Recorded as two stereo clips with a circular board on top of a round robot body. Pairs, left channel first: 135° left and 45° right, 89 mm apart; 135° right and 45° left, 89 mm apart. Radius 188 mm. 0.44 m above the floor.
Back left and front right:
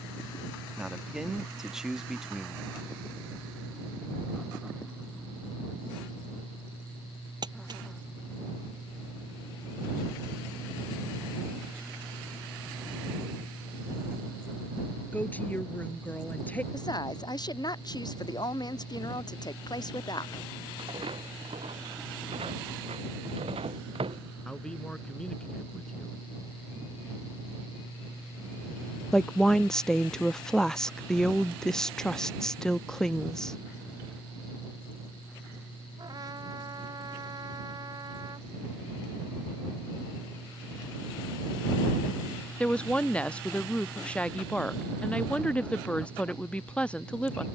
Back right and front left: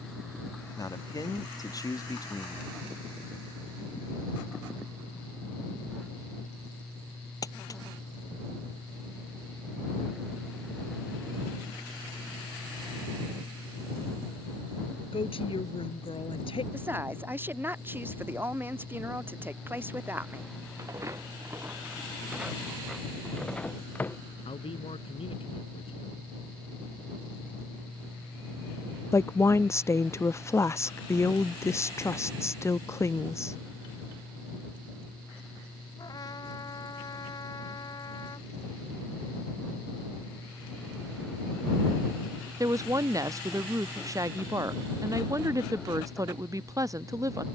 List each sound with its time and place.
0.8 s a man speaking: 125° right
7.4 s crumpling: 85° right
15.1 s a woman speaking: 150° right
16.7 s a woman speaking: 110° left
20.8 s footsteps: 10° right; by 24.2 s 65° right
24.4 s a man speaking: 145° right
29.1 s a woman speaking: 145° right
36.0 s a trumpet: 90° right
42.6 s a woman speaking: 65° left